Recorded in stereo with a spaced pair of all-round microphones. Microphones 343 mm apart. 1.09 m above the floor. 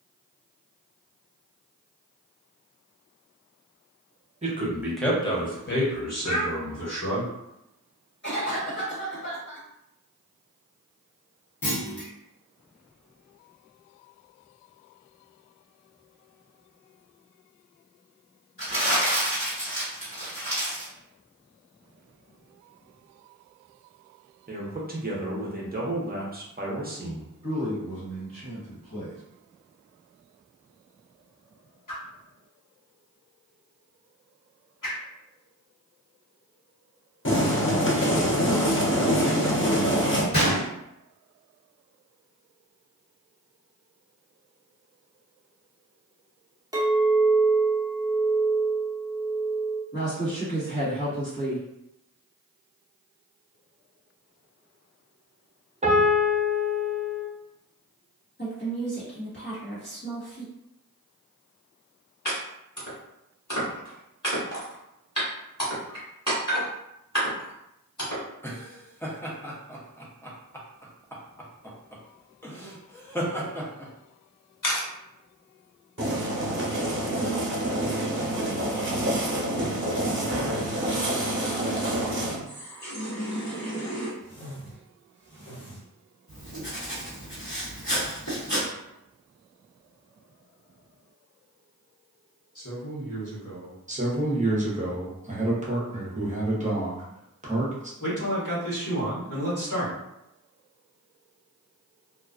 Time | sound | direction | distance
4.4 | a man speaking | 20° right (ahead or behind) | 0.8 m
6.2 | a child speaking | 55° left (ahead or behind) | 0.8 m
8.2 | a cough | 35° left (ahead or behind) | 1.7 m
11.6 | a clunk | 60° left (ahead or behind) | 0.6 m
18.6 | crumpling | 40° left (ahead or behind) | 1.7 m
24.5 | a man speaking | 30° right (ahead or behind) | 0.6 m
27.4 | a man speaking | 35° left (ahead or behind) | 1.7 m
31.9 | a whoosh | 75° left (ahead or behind) | 0.7 m
37.2 | boiling | 40° left (ahead or behind) | 0.6 m
40.3 | a gunshot | 30° left (ahead or behind) | 1.6 m
46.7 | a clink | 10° right (ahead or behind) | 0.6 m
49.9 | a woman speaking | 35° left (ahead or behind) | 1.8 m
55.8 | a piano | 20° right (ahead or behind) | 0.6 m
58.4 | a woman speaking | 35° left (ahead or behind) | 1.7 m
62.2 | chopping | 60° left (ahead or behind) | 1.2 m
68.4 | laughter | 5° left (ahead or behind) | 0.5 m
74.6 | a camera shutter | 70° left (ahead or behind) | 0.5 m
76.0 | boiling | 35° right (ahead or behind) | 0.6 m
82.5 | a running tap | 55° left (ahead or behind) | 0.9 m
84.2 | a whoosh | 35° left (ahead or behind) | 1.4 m
86.3 | writing | 55° left (ahead or behind) | 1.1 m
92.5 | a man speaking | 65° left (ahead or behind) | 1.0 m
93.9 | a man speaking | 20° right (ahead or behind) | 0.8 m
98.0 | a man speaking | 65° left (ahead or behind) | 1.2 m